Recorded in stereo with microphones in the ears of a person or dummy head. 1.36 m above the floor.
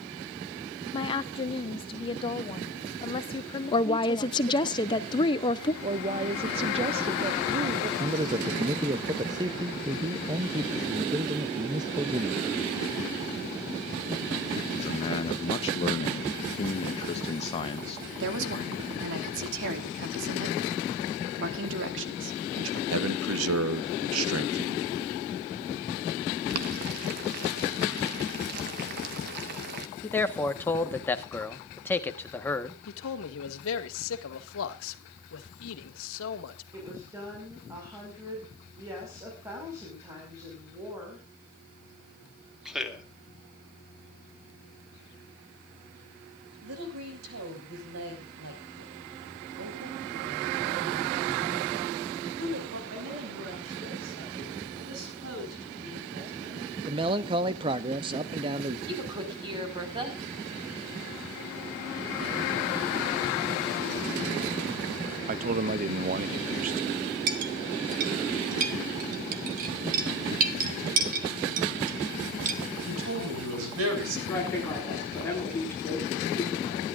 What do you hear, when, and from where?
0.9 s a woman speaking: 25° left (ahead or behind), 1.0 m
3.7 s a woman speaking: 25° left (ahead or behind), 0.6 m
5.8 s a woman speaking: 30° right (ahead or behind), 0.5 m
8.0 s a man speaking: 20° right (ahead or behind), 0.6 m
14.7 s a man speaking: 30° left (ahead or behind), 1.0 m
18.1 s a woman speaking: 75° right (ahead or behind), 2.5 m
22.9 s a man speaking: 80° right, 1.1 m
26.5 s boiling: 55° right (ahead or behind), 1.3 m
30.0 s a man speaking: 10° left (ahead or behind), 1.4 m
32.9 s a man speaking: 80° left, 1.9 m
36.7 s a woman speaking: 20° right (ahead or behind), 5.5 m
42.6 s a man speaking: 5° right (ahead or behind), 2 m
46.6 s a woman speaking: 85° right, 6 m
52.9 s a woman speaking: 85° right, 9 m
56.9 s a man speaking: 25° right (ahead or behind), 0.6 m
58.9 s a woman speaking: 30° right (ahead or behind), 5 m
65.3 s a man speaking: 45° right (ahead or behind), 0.6 m
67.3 s a clink: 50° right (ahead or behind), 1.7 m
72.8 s a man speaking: 85° right, 7 m
74.3 s a woman speaking: 10° left (ahead or behind), 9.5 m